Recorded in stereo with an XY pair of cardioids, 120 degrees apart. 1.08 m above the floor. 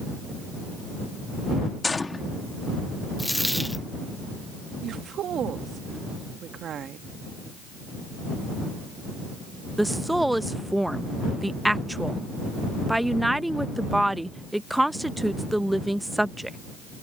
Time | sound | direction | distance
1.8 | a gunshot | 20° left | ?
3.2 | a dropped coin | 5° left | ?
4.8 | a woman speaking | 55° right | ?
9.8 | a woman speaking | 5° right | ?